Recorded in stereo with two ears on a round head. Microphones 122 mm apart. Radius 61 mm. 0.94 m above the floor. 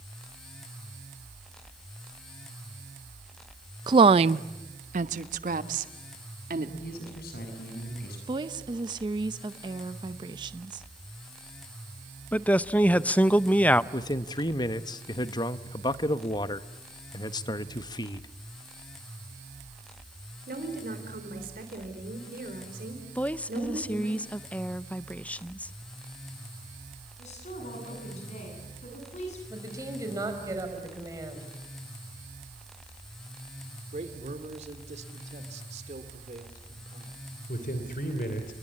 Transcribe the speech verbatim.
Climb, answered Scraps. And it voice is a series of air vibrations. But Destiny had singled me out within three minutes. It had drunk a bucket of water and had started to feed. No one did not come by speculating, theorizing. Voice no is a series of air vibrations. The store won't open today, but the police... But the team did not get up at the command. Great murmurs and discontents still prevailed. Within three minutes,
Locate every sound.
3.9 s a woman speaking: 35° right (ahead or behind), 0.5 m; by 6.7 s 75° right (ahead or behind), 2 m
6.8 s a man speaking: 85° left, 7.5 m
8.3 s a woman speaking: 35° right (ahead or behind), 1.0 m
12.3 s a man speaking: 10° left (ahead or behind), 0.6 m
13.9 s a man speaking: 35° left (ahead or behind), 0.9 m
20.5 s a woman speaking: 80° right, 4 m
23.1 s a woman speaking: 10° left (ahead or behind), 0.6 m
27.2 s a woman speaking: 60° left (ahead or behind), 10 m
29.5 s a woman speaking: 25° right (ahead or behind), 5 m
33.9 s a man speaking: 60° right (ahead or behind), 2.5 m
37.5 s a man speaking: 75° left (ahead or behind), 3 m